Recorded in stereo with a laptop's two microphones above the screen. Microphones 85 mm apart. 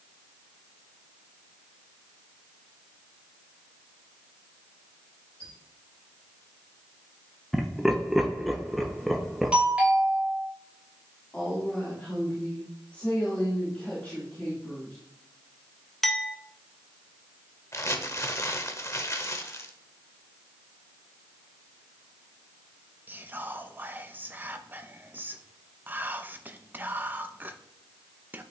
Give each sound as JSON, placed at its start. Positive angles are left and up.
{"t": 5.4, "sound": "a squeak", "side_deg": -45, "distance_m": 3.5}
{"t": 7.5, "sound": "laughter", "side_deg": 0, "distance_m": 0.7}
{"t": 9.5, "sound": "a doorbell", "side_deg": -15, "distance_m": 3.0}
{"t": 11.3, "sound": "a woman speaking", "side_deg": 20, "distance_m": 1.8}
{"t": 16.0, "sound": "a clink", "side_deg": 0, "distance_m": 0.5}
{"t": 17.7, "sound": "crumpling", "side_deg": 35, "distance_m": 0.8}
{"t": 23.1, "sound": "whispering", "side_deg": -20, "distance_m": 0.6}